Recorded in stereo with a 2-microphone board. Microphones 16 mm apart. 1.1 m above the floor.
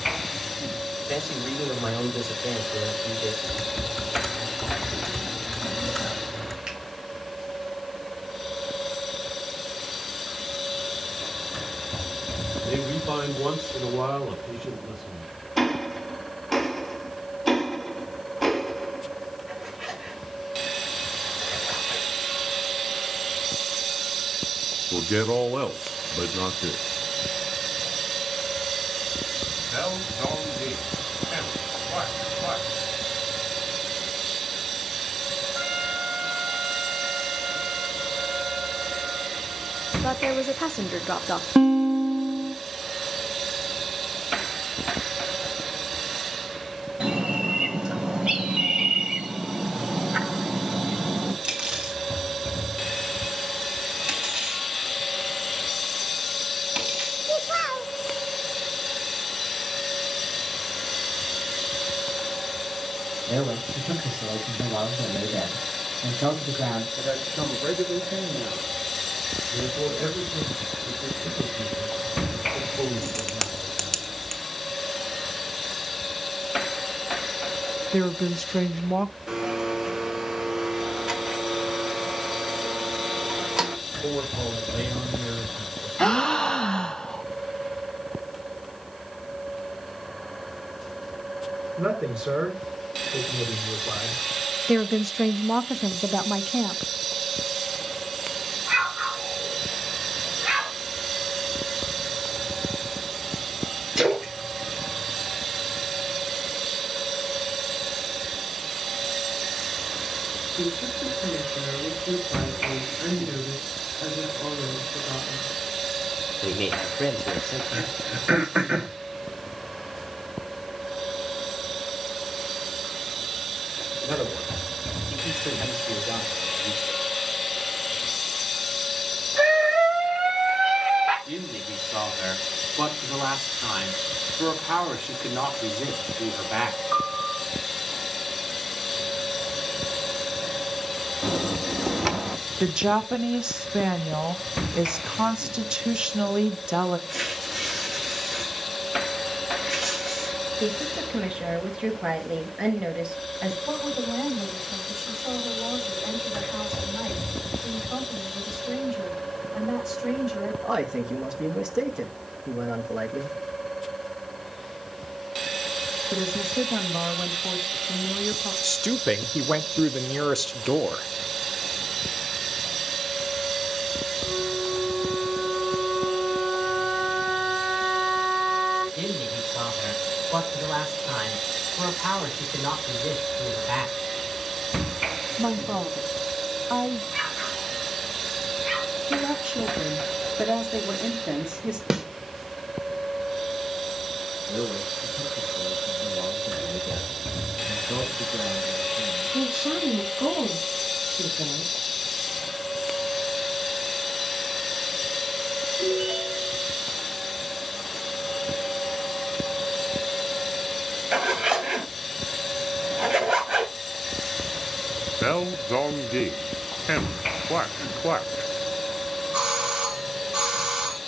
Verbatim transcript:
Fancy reading of my own disappearance for a few days. May we find once in a while a patient listener. Forget all else, but not this. Bell, dong, ding. Count. What? What? Thought there was a passenger dropped off. Airway, she took her sword from her while she lay dead, and fell to the ground. It had become a regular thing now. Therefore, everything which was tickle people, it wholly was not like that. There have been strange marks. Poor poet lay on the earth. Nothing, sir. Replied. There have been strange moccasins about my camp. The assistant commissioner listened quietly, unnoticed, as if already forgotten. They may have friends who have sent them. In other words, the Eastern Hemisphere died and reached it. Dimly he saw her, but for the last time, for a power she could not resist drew her back. The Japanese Spaniel is constitutionally delicate. The assistant commissioner withdrew quietly, unnoticed, as what would the landlady think if she saw her lodger enter the house at night, in company with a stranger, and that stranger... I think you must be mistaken, he went on politely. But as Mister Dunbar went towards the familiar part... Stooping, he went through the nearest door. Dimly he saw her, but for the last time, for a power she could not resist drew her back. My father, I... He left children, but as they were infants, his... Therewith she took her sword from her while she lay dead, and fell to the ground where she... They shine like gold, she said. Bell, dong, ding. Hammer. Clash, clash.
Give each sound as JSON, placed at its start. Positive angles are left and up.
{"t": 1.1, "sound": "a man speaking", "side_deg": -15, "distance_m": 3.5}
{"t": 3.4, "sound": "typing on a keyboard", "side_deg": 10, "distance_m": 1.4}
{"t": 6.7, "sound": "a finger snap", "side_deg": -55, "distance_m": 3.5}
{"t": 12.6, "sound": "a man speaking", "side_deg": -15, "distance_m": 3.0}
{"t": 15.6, "sound": "ticking", "side_deg": 5, "distance_m": 0.8}
{"t": 19.5, "sound": "a zipper", "side_deg": -30, "distance_m": 6.0}
{"t": 24.9, "sound": "a man speaking", "side_deg": -20, "distance_m": 0.6}
{"t": 29.7, "sound": "a man speaking", "side_deg": -15, "distance_m": 5.0}
{"t": 35.5, "sound": "a trumpet", "side_deg": -75, "distance_m": 4.0}
{"t": 40.0, "sound": "a woman speaking", "side_deg": 35, "distance_m": 0.5}
{"t": 41.5, "sound": "a guitar", "side_deg": -30, "distance_m": 0.8}
{"t": 47.0, "sound": "a bird", "side_deg": -60, "distance_m": 3.0}
{"t": 51.4, "sound": "cutlery clinking", "side_deg": -85, "distance_m": 4.0}
{"t": 57.3, "sound": "a child speaking", "side_deg": 10, "distance_m": 0.5}
{"t": 63.3, "sound": "a man speaking", "side_deg": -65, "distance_m": 2.0}
{"t": 67.0, "sound": "a woman speaking", "side_deg": -80, "distance_m": 2.5}
{"t": 69.5, "sound": "a man speaking", "side_deg": -35, "distance_m": 3.5}
{"t": 73.0, "sound": "a crack", "side_deg": 15, "distance_m": 1.1}
{"t": 77.9, "sound": "a woman speaking", "side_deg": 5, "distance_m": 0.6}
{"t": 79.3, "sound": "a blender", "side_deg": -35, "distance_m": 1.1}
{"t": 83.9, "sound": "a man speaking", "side_deg": -20, "distance_m": 3.5}
{"t": 86.0, "sound": "a gasp", "side_deg": 45, "distance_m": 0.8}
{"t": 91.8, "sound": "a man speaking", "side_deg": -60, "distance_m": 3.5}
{"t": 94.7, "sound": "a woman speaking", "side_deg": 0, "distance_m": 0.6}
{"t": 98.7, "sound": "an explosion", "side_deg": -60, "distance_m": 4.0}
{"t": 104.0, "sound": "a splash", "side_deg": -40, "distance_m": 5.0}
{"t": 110.6, "sound": "a woman speaking", "side_deg": -50, "distance_m": 2.0}
{"t": 116.4, "sound": "a man speaking", "side_deg": 10, "distance_m": 0.9}
{"t": 117.7, "sound": "throat clearing", "side_deg": -80, "distance_m": 2.0}
{"t": 124.0, "sound": "a man speaking", "side_deg": -50, "distance_m": 2.5}
{"t": 129.4, "sound": "a scream", "side_deg": -60, "distance_m": 4.0}
{"t": 131.3, "sound": "a man speaking", "side_deg": -40, "distance_m": 2.5}
{"t": 136.9, "sound": "a piano", "side_deg": -5, "distance_m": 2.0}
{"t": 141.2, "sound": "a bell", "side_deg": -30, "distance_m": 0.9}
{"t": 142.6, "sound": "a woman speaking", "side_deg": -50, "distance_m": 0.8}
{"t": 147.1, "sound": "tearing paper", "side_deg": -5, "distance_m": 6.0}
{"t": 150.6, "sound": "a woman speaking", "side_deg": -60, "distance_m": 1.8}
{"t": 153.7, "sound": "a woman speaking", "side_deg": -30, "distance_m": 5.5}
{"t": 160.6, "sound": "a man speaking", "side_deg": -50, "distance_m": 1.6}
{"t": 166.1, "sound": "a woman speaking", "side_deg": -55, "distance_m": 1.7}
{"t": 168.6, "sound": "a man speaking", "side_deg": 5, "distance_m": 0.6}
{"t": 174.2, "sound": "a flute", "side_deg": -30, "distance_m": 6.5}
{"t": 178.9, "sound": "a man speaking", "side_deg": -35, "distance_m": 4.0}
{"t": 185.4, "sound": "a woman speaking", "side_deg": -40, "distance_m": 1.2}
{"t": 187.1, "sound": "an explosion", "side_deg": -5, "distance_m": 5.0}
{"t": 189.1, "sound": "a woman speaking", "side_deg": -70, "distance_m": 2.5}
{"t": 191.9, "sound": "a snare drum", "side_deg": -25, "distance_m": 0.8}
{"t": 194.5, "sound": "a man speaking", "side_deg": -70, "distance_m": 2.0}
{"t": 199.3, "sound": "a woman speaking", "side_deg": -50, "distance_m": 2.5}
{"t": 205.8, "sound": "a ringtone", "side_deg": -35, "distance_m": 5.0}
{"t": 211.1, "sound": "a zipper", "side_deg": -55, "distance_m": 3.0}
{"t": 215.2, "sound": "a man speaking", "side_deg": 25, "distance_m": 0.5}
{"t": 219.3, "sound": "a doorbell", "side_deg": -60, "distance_m": 5.0}